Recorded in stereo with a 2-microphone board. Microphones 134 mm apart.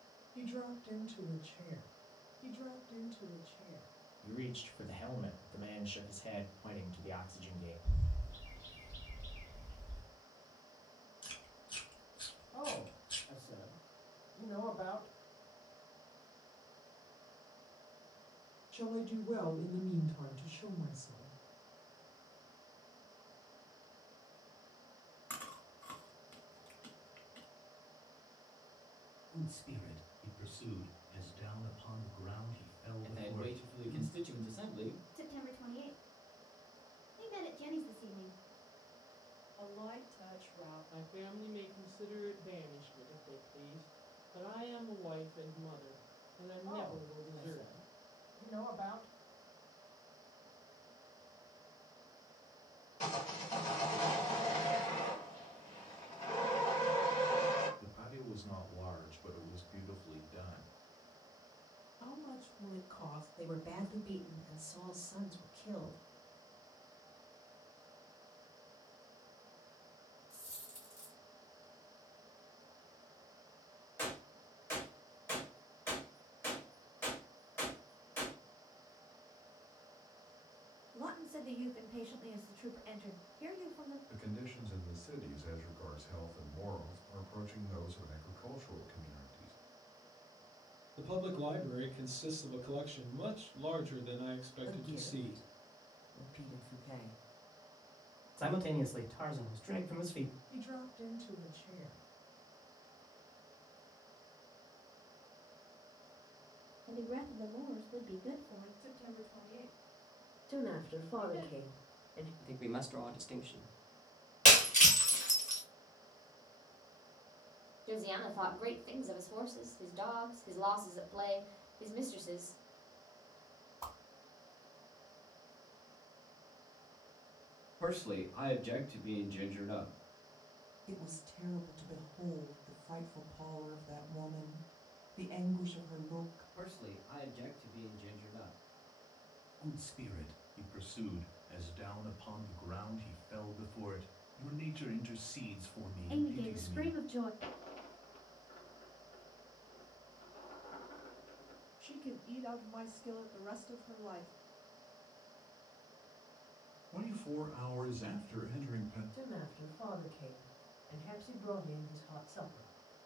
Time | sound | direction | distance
0.3 | a woman speaking | 60° left (ahead or behind) | 1.5 m
2.4 | a woman speaking | 45° left (ahead or behind) | 1.0 m
4.2 | a man speaking | 45° left (ahead or behind) | 0.9 m
7.8 | a bird | 20° left (ahead or behind) | 0.9 m
11.2 | chewing | 35° left (ahead or behind) | 0.6 m
12.5 | a man speaking | 45° left (ahead or behind) | 1.7 m
18.7 | a woman speaking | 50° left (ahead or behind) | 1.3 m
25.3 | chewing | 15° left (ahead or behind) | 0.8 m
29.3 | a man speaking | 45° left (ahead or behind) | 1.4 m
33.0 | a man speaking | 10° right (ahead or behind) | 0.9 m
35.1 | a woman speaking | 55° left (ahead or behind) | 1.7 m
39.6 | a woman speaking | 50° left (ahead or behind) | 1.4 m
40.9 | a woman speaking | 25° right (ahead or behind) | 0.9 m
46.6 | a man speaking | 50° left (ahead or behind) | 1.7 m
53.0 | sawing | 50° left (ahead or behind) | 1.6 m
57.8 | a man speaking | 55° left (ahead or behind) | 1.1 m
62.0 | a woman speaking | 45° left (ahead or behind) | 1.6 m
63.4 | a woman speaking | 35° left (ahead or behind) | 1.5 m
70.3 | a dropped coin | 70° left (ahead or behind) | 1.5 m
74.0 | a gunshot | 15° left (ahead or behind) | 0.9 m
80.9 | a woman speaking | 10° right (ahead or behind) | 1.2 m
84.1 | a man speaking | 5° right (ahead or behind) | 1.2 m
91.0 | a man speaking | 50° right (ahead or behind) | 0.8 m
94.7 | a woman speaking | 40° left (ahead or behind) | 0.6 m
98.4 | a man speaking | 5° left (ahead or behind) | 1.3 m
100.5 | a woman speaking | 25° right (ahead or behind) | 1.0 m
106.9 | a woman speaking | 45° right (ahead or behind) | 0.7 m
108.8 | a woman speaking | 55° left (ahead or behind) | 1.5 m
110.5 | a woman speaking | 10° left (ahead or behind) | 0.6 m
112.4 | a man speaking | 5° right (ahead or behind) | 0.5 m
114.5 | breaking glass | 60° left (ahead or behind) | 0.7 m
117.9 | a woman speaking | 30° right (ahead or behind) | 0.7 m
123.8 | a whoosh | 25° left (ahead or behind) | 0.8 m
127.8 | a man speaking | 25° left (ahead or behind) | 1.2 m
130.9 | a woman speaking | 30° right (ahead or behind) | 1.1 m
136.6 | a man speaking | 30° left (ahead or behind) | 1.5 m
139.6 | a man speaking | 5° left (ahead or behind) | 0.7 m
146.1 | a woman speaking | 5° left (ahead or behind) | 1.0 m
147.4 | a dropped coin | 60° left (ahead or behind) | 0.7 m
151.8 | a woman speaking | 5° right (ahead or behind) | 0.7 m
156.9 | a man speaking | 10° right (ahead or behind) | 1.1 m
159.1 | a woman speaking | 20° left (ahead or behind) | 1.4 m